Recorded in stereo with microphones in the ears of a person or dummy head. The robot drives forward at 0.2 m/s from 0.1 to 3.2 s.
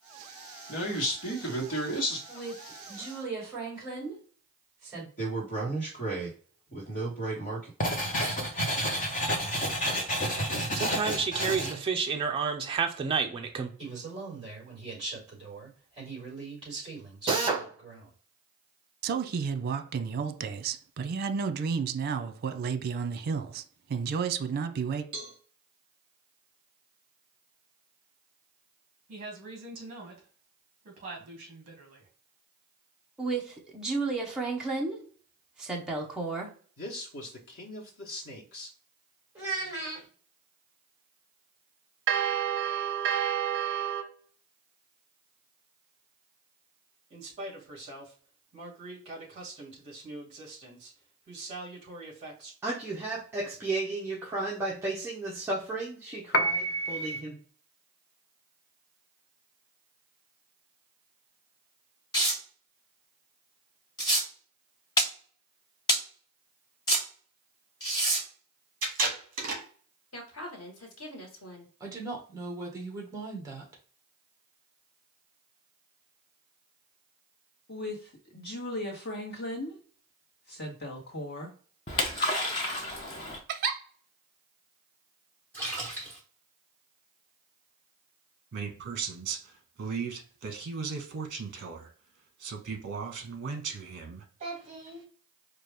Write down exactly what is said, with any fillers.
Now you speak of it, there is... With Julia Franklin? Said... They were brownish-gray, with no bright marking. Sometimes she carries the fish in her arms half the night when it comes... He was alone there when he had shut the door, and he relieved his feelings with a groan. So he had walked in the old days, but he had no dreams now of what lay beyond the hills, and Joyce would not be waiting. He has reason to know it, replied Lucian bitterly. With Julia Franklin? Said Belcour. This was the king of the snakes. In spite of herself, Marguerite got accustomed to this new existence, whose salutary effects... Aren't you half expiating your crime by facing the suffering? She cried, holding him. Your Providence has given us one. I do not know whether you would mind that. With Julia Franklin? Said Belcour. Many persons believed that he was a fortune teller, so people often went to him. Daddy.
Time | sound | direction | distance
0.7 | a man speaking | 80° left | 1.4 m
2.3 | a woman speaking | 10° right (ahead or behind) | 2.5 m
5.2 | a man speaking | 50° left (ahead or behind) | 1.3 m
7.8 | writing | 45° left (ahead or behind) | 0.8 m
10.8 | a man speaking | 20° right (ahead or behind) | 0.5 m
13.8 | a man speaking | 15° right (ahead or behind) | 3 m
17.3 | a drill | 20° right (ahead or behind) | 1.3 m
19.0 | a man speaking | 50° right (ahead or behind) | 0.6 m
25.1 | a cowbell | 30° right (ahead or behind) | 1.0 m
29.1 | a woman speaking | 40° right (ahead or behind) | 1.7 m
33.2 | a woman speaking | 5° left (ahead or behind) | 0.9 m
36.8 | a man speaking | 75° left (ahead or behind) | 0.9 m
39.4 | a child speaking | 15° right (ahead or behind) | 3 m
42.1 | a bell | 60° right (ahead or behind) | 0.6 m
47.1 | a man speaking | 25° right (ahead or behind) | 2 m
52.6 | a man speaking | 5° right (ahead or behind) | 0.8 m
56.3 | a piano | 80° left | 0.7 m
62.1 | tearing paper | 25° left (ahead or behind) | 1.0 m
68.8 | tape being pulled | 40° right (ahead or behind) | 1.8 m
70.1 | a woman speaking | 85° left | 1.3 m
71.8 | a woman speaking | 10° right (ahead or behind) | 1.4 m
77.7 | a woman speaking | 65° left (ahead or behind) | 1.2 m
81.9 | a splash | 30° left (ahead or behind) | 0.6 m
83.5 | a giggle | 45° right (ahead or behind) | 0.6 m
85.5 | a splash | 15° left (ahead or behind) | 1.1 m
88.5 | a man speaking | 55° right (ahead or behind) | 1.1 m
94.4 | a child speaking | 30° right (ahead or behind) | 2 m